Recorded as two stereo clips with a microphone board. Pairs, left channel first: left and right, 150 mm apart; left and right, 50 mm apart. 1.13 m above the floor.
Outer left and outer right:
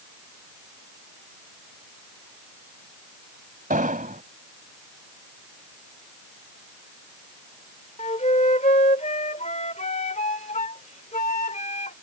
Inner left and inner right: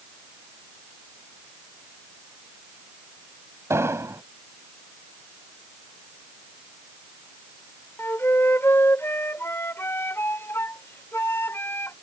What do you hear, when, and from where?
3.7 s an explosion: 70° right (ahead or behind)
8.0 s a flute: 55° left (ahead or behind)